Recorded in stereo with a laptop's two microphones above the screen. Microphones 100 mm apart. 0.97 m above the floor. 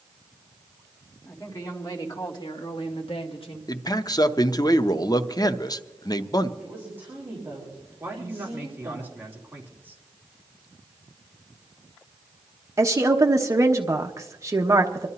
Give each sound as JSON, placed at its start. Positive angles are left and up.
{"t": 1.2, "sound": "a woman speaking", "side_deg": 30, "distance_m": 3.5}
{"t": 3.7, "sound": "a man speaking", "side_deg": 40, "distance_m": 0.5}
{"t": 6.6, "sound": "a woman speaking", "side_deg": -20, "distance_m": 5.0}
{"t": 8.0, "sound": "a man speaking", "side_deg": -20, "distance_m": 3.0}
{"t": 12.8, "sound": "a woman speaking", "side_deg": -30, "distance_m": 0.9}